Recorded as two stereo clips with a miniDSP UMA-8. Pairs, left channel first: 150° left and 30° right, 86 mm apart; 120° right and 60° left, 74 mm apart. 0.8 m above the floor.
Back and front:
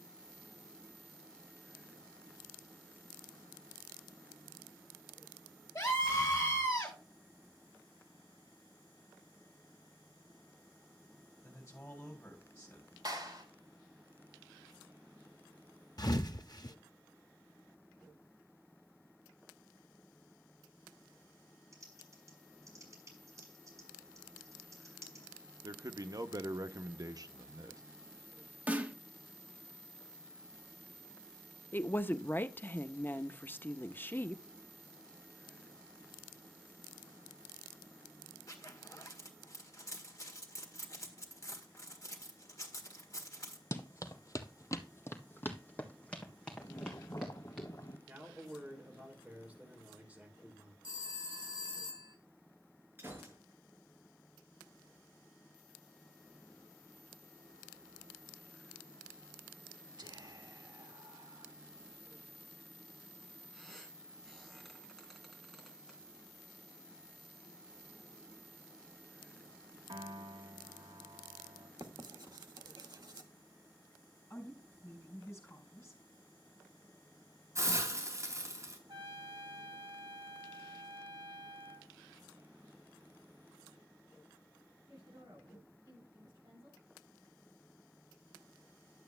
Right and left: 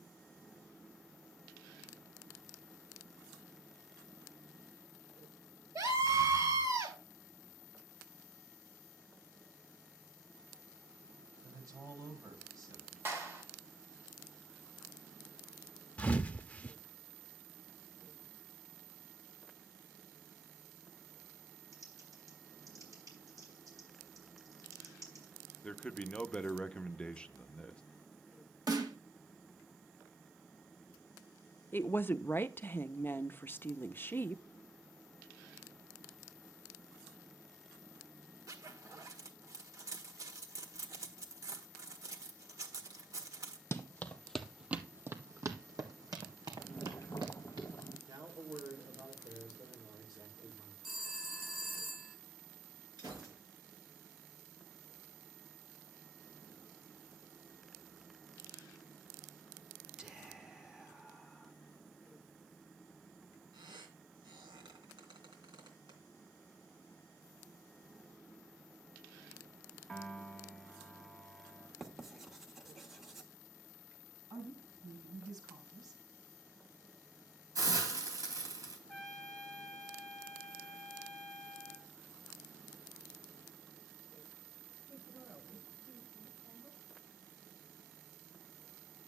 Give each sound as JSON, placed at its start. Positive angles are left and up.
{"t": 5.8, "sound": "a scream", "azimuth_deg": 90, "distance_m": 3.5}
{"t": 11.4, "sound": "a man speaking", "azimuth_deg": 90, "distance_m": 4.5}
{"t": 13.1, "sound": "a clap", "azimuth_deg": 5, "distance_m": 3.0}
{"t": 16.0, "sound": "a thud", "azimuth_deg": 175, "distance_m": 0.6}
{"t": 21.7, "sound": "typing on a keyboard", "azimuth_deg": 20, "distance_m": 3.5}
{"t": 25.6, "sound": "a man speaking", "azimuth_deg": -50, "distance_m": 0.6}
{"t": 28.7, "sound": "a snare drum", "azimuth_deg": 40, "distance_m": 1.3}
{"t": 31.7, "sound": "a woman speaking", "azimuth_deg": -160, "distance_m": 0.5}
{"t": 38.5, "sound": "a zipper", "azimuth_deg": 100, "distance_m": 1.6}
{"t": 43.7, "sound": "running footsteps", "azimuth_deg": -165, "distance_m": 1.2}
{"t": 46.6, "sound": "boiling", "azimuth_deg": -165, "distance_m": 1.0}
{"t": 48.1, "sound": "a man speaking", "azimuth_deg": 45, "distance_m": 2.5}
{"t": 50.8, "sound": "a phone ringing", "azimuth_deg": -30, "distance_m": 1.7}
{"t": 53.0, "sound": "a gunshot", "azimuth_deg": 35, "distance_m": 5.0}
{"t": 60.0, "sound": "whispering", "azimuth_deg": -20, "distance_m": 1.6}
{"t": 63.5, "sound": "a squeak", "azimuth_deg": 65, "distance_m": 3.0}
{"t": 69.9, "sound": "a piano", "azimuth_deg": -35, "distance_m": 1.2}
{"t": 71.8, "sound": "writing", "azimuth_deg": -25, "distance_m": 1.2}
{"t": 74.3, "sound": "a woman speaking", "azimuth_deg": 90, "distance_m": 4.5}
{"t": 77.5, "sound": "a hiss", "azimuth_deg": 25, "distance_m": 2.5}
{"t": 78.9, "sound": "a trumpet", "azimuth_deg": -35, "distance_m": 0.8}
{"t": 84.9, "sound": "a woman speaking", "azimuth_deg": 10, "distance_m": 7.0}